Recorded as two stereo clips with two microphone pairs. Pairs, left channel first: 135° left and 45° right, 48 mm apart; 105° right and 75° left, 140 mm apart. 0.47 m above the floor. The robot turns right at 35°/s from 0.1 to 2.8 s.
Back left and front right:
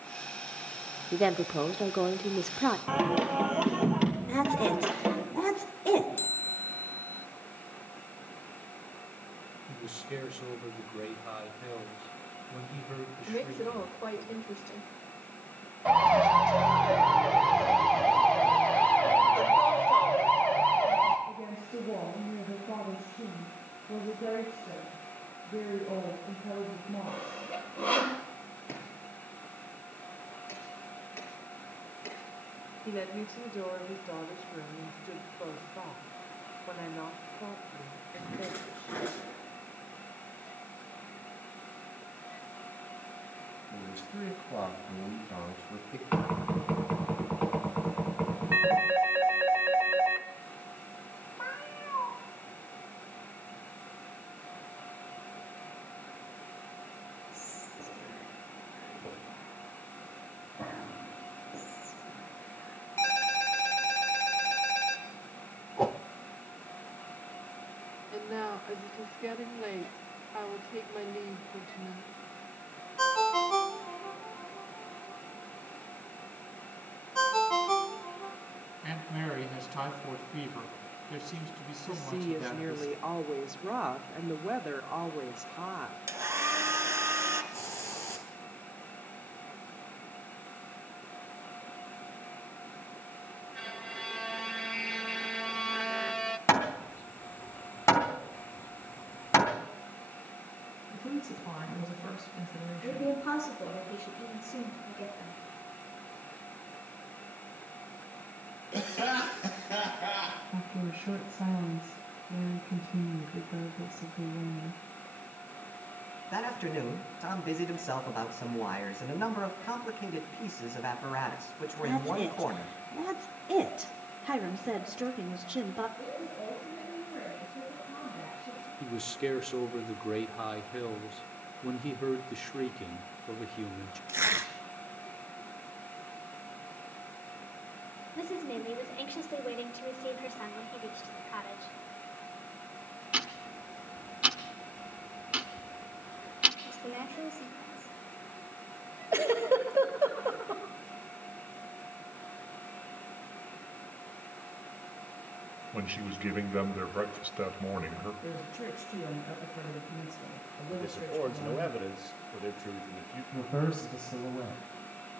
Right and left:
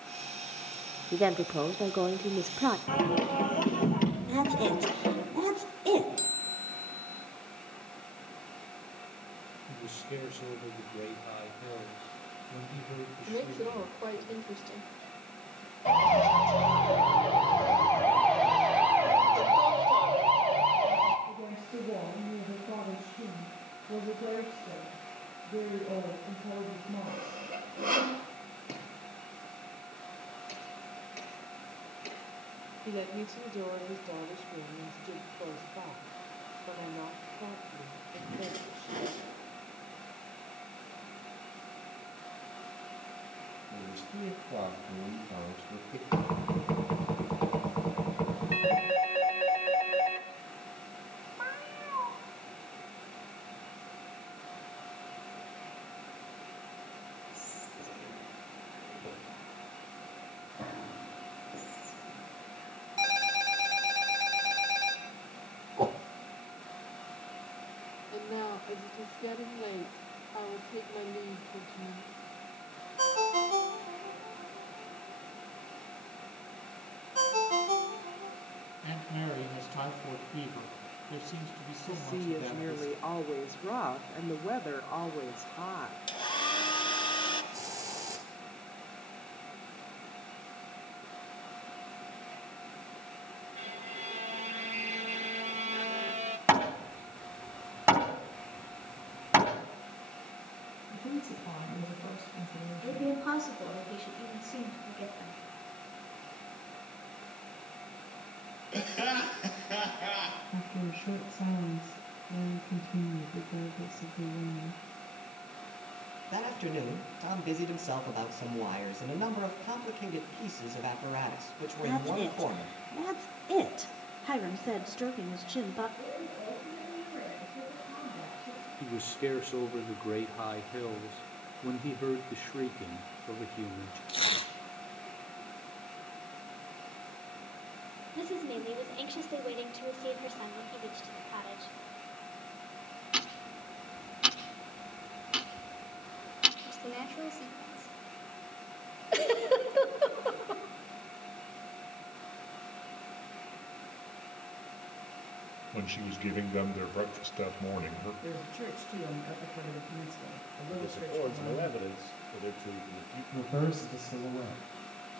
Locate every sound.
1.1 s a woman speaking: 10° left, 0.7 m; by 2.8 s 70° left, 0.7 m
2.9 s singing: 115° right, 2.5 m
4.3 s a woman speaking: 100° left, 1.9 m
6.2 s a bell: 95° left, 0.7 m
9.7 s a man speaking: 115° right, 2.5 m
13.3 s a woman speaking: 125° left, 2.0 m
15.8 s a siren: 110° right, 3 m; by 21.2 s 100° left, 3.5 m
21.3 s a woman speaking: 120° left, 7.5 m
27.1 s sawing: 80° left, 3 m
28.7 s chopping: 110° left, 6.5 m
32.9 s a woman speaking: 95° left, 1.3 m
38.1 s a splash: 85° left, 1.3 m
43.7 s a man speaking: 95° left, 3 m
46.1 s knocking: 170° right, 3.5 m
48.5 s a phone ringing: 85° right, 2 m
51.4 s a cat meowing: 145° left, 2.0 m
57.3 s whispering: 150° left, 9.5 m
63.0 s a ringtone: 135° left, 2 m
65.8 s a whoosh: 55° left, 0.9 m
68.1 s a woman speaking: 90° right, 1.0 m
73.0 s a ringtone: 60° left, 1.6 m
78.8 s a man speaking: 145° right, 4.5 m
81.9 s a woman speaking: 70° right, 0.9 m
86.1 s a hair dryer: 50° right, 2.5 m
87.5 s a hiss: 135° left, 3.5 m
93.5 s a violin: 50° left, 0.6 m
96.5 s hammering: 145° left, 3.5 m
100.9 s a woman speaking: 150° right, 4 m
102.8 s a woman speaking: 160° left, 6 m
108.7 s laughter: 170° left, 9.5 m
110.5 s a woman speaking: 115° right, 2.5 m
116.3 s a man speaking: 100° left, 2.5 m
121.8 s a woman speaking: 10° right, 1.2 m
126.0 s a woman speaking: 135° left, 6.5 m
128.8 s a man speaking: 160° right, 1.0 m
134.1 s tearing paper: 65° right, 1.1 m
138.2 s a woman speaking: 110° left, 1.6 m
143.1 s ticking: 10° right, 1.3 m
146.7 s a woman speaking: 15° right, 2.5 m
149.1 s a giggle: 20° right, 2.5 m
155.7 s a man speaking: 100° right, 2 m
158.2 s a woman speaking: 145° left, 7 m
160.7 s a man speaking: 120° right, 1.5 m
163.3 s a man speaking: 160° right, 2.0 m